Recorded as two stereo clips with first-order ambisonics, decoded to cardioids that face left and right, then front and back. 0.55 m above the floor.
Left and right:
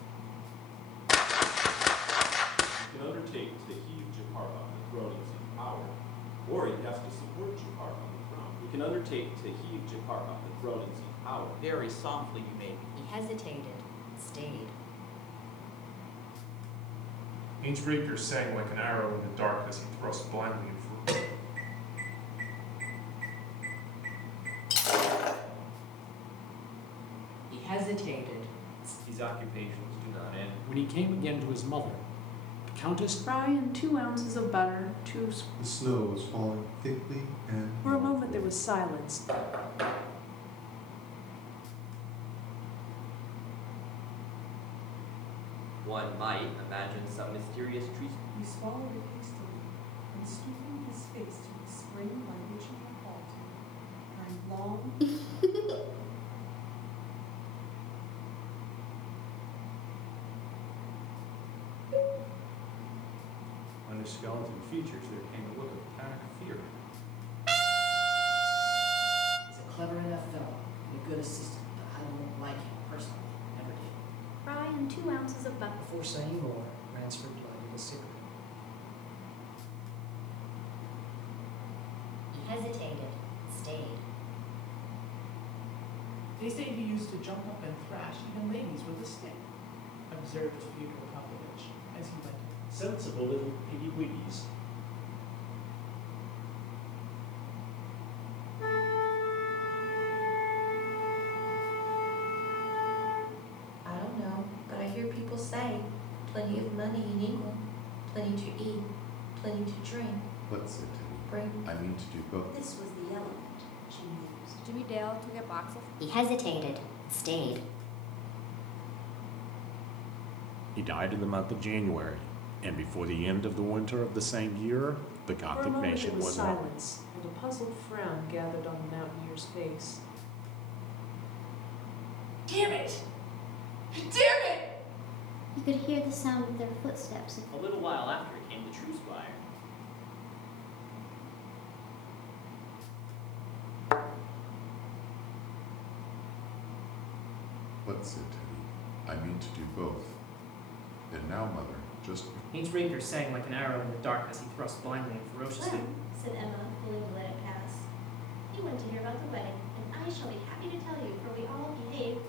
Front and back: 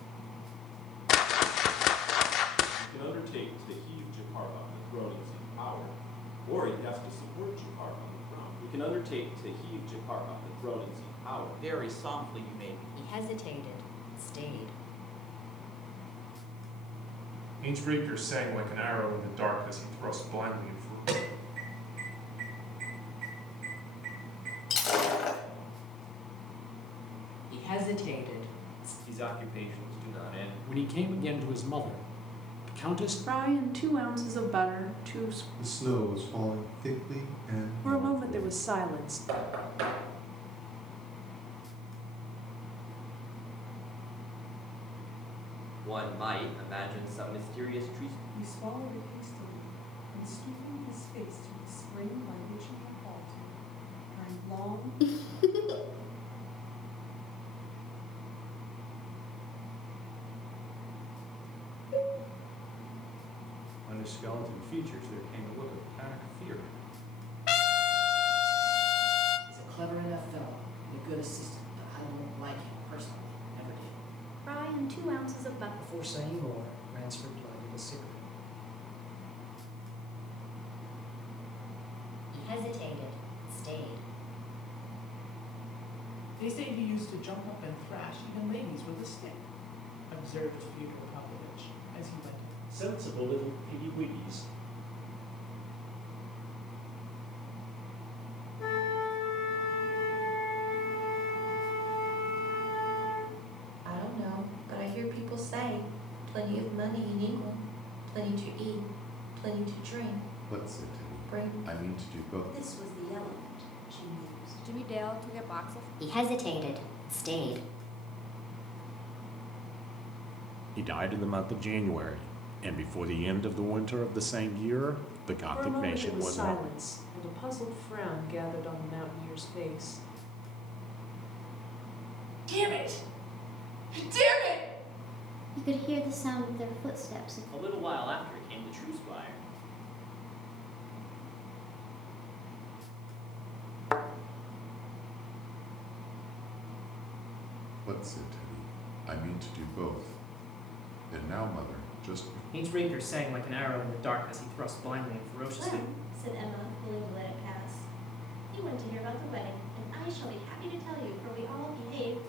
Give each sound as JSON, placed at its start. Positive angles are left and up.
{"t": 1.1, "sound": "a whoosh", "azimuth_deg": 30, "distance_m": 0.5}
{"t": 2.8, "sound": "a man speaking", "azimuth_deg": -10, "distance_m": 4.0}
{"t": 8.6, "sound": "a man speaking", "azimuth_deg": 70, "distance_m": 1.1}
{"t": 11.6, "sound": "a woman speaking", "azimuth_deg": 105, "distance_m": 1.2}
{"t": 12.9, "sound": "a woman speaking", "azimuth_deg": 20, "distance_m": 1.4}
{"t": 17.6, "sound": "a man speaking", "azimuth_deg": -125, "distance_m": 3.0}
{"t": 21.1, "sound": "an alarm", "azimuth_deg": -145, "distance_m": 2.5}
{"t": 24.7, "sound": "breaking glass", "azimuth_deg": 60, "distance_m": 1.9}
{"t": 27.5, "sound": "a woman speaking", "azimuth_deg": -20, "distance_m": 4.0}
{"t": 29.0, "sound": "a man speaking", "azimuth_deg": -60, "distance_m": 2.5}
{"t": 30.6, "sound": "a man speaking", "azimuth_deg": 75, "distance_m": 1.0}
{"t": 33.3, "sound": "a woman speaking", "azimuth_deg": 145, "distance_m": 1.2}
{"t": 35.6, "sound": "a man speaking", "azimuth_deg": -125, "distance_m": 1.5}
{"t": 37.8, "sound": "a woman speaking", "azimuth_deg": 120, "distance_m": 1.0}
{"t": 39.3, "sound": "knocking", "azimuth_deg": -165, "distance_m": 4.0}
{"t": 45.9, "sound": "a man speaking", "azimuth_deg": -95, "distance_m": 1.6}
{"t": 48.3, "sound": "a woman speaking", "azimuth_deg": -60, "distance_m": 3.0}
{"t": 55.0, "sound": "a giggle", "azimuth_deg": 10, "distance_m": 1.6}
{"t": 61.9, "sound": "a cowbell", "azimuth_deg": -40, "distance_m": 2.5}
{"t": 63.9, "sound": "a man speaking", "azimuth_deg": -120, "distance_m": 1.5}
{"t": 67.5, "sound": "a trumpet", "azimuth_deg": -30, "distance_m": 0.8}
{"t": 69.5, "sound": "a man speaking", "azimuth_deg": -145, "distance_m": 5.0}
{"t": 74.5, "sound": "a woman speaking", "azimuth_deg": 110, "distance_m": 1.5}
{"t": 75.8, "sound": "a man speaking", "azimuth_deg": -95, "distance_m": 1.9}
{"t": 82.3, "sound": "a woman speaking", "azimuth_deg": -60, "distance_m": 3.0}
{"t": 86.4, "sound": "a woman speaking", "azimuth_deg": 25, "distance_m": 3.0}
{"t": 92.7, "sound": "a man speaking", "azimuth_deg": 180, "distance_m": 2.0}
{"t": 98.6, "sound": "a flute", "azimuth_deg": 50, "distance_m": 2.0}
{"t": 103.8, "sound": "a woman speaking", "azimuth_deg": 175, "distance_m": 2.5}
{"t": 110.5, "sound": "a man speaking", "azimuth_deg": 90, "distance_m": 1.0}
{"t": 112.5, "sound": "a woman speaking", "azimuth_deg": 90, "distance_m": 2.0}
{"t": 114.7, "sound": "a woman speaking", "azimuth_deg": 80, "distance_m": 0.7}
{"t": 116.0, "sound": "a woman speaking", "azimuth_deg": 80, "distance_m": 1.4}
{"t": 120.8, "sound": "a man speaking", "azimuth_deg": -120, "distance_m": 0.6}
{"t": 125.5, "sound": "a woman speaking", "azimuth_deg": 70, "distance_m": 1.4}
{"t": 132.5, "sound": "a shout", "azimuth_deg": -150, "distance_m": 3.5}
{"t": 135.6, "sound": "a woman speaking", "azimuth_deg": 100, "distance_m": 0.9}
{"t": 137.5, "sound": "a man speaking", "azimuth_deg": 105, "distance_m": 1.6}
{"t": 143.9, "sound": "a thud", "azimuth_deg": 80, "distance_m": 0.7}
{"t": 147.9, "sound": "a man speaking", "azimuth_deg": 160, "distance_m": 1.3}
{"t": 152.5, "sound": "a man speaking", "azimuth_deg": -65, "distance_m": 1.1}
{"t": 155.6, "sound": "a woman speaking", "azimuth_deg": -125, "distance_m": 4.0}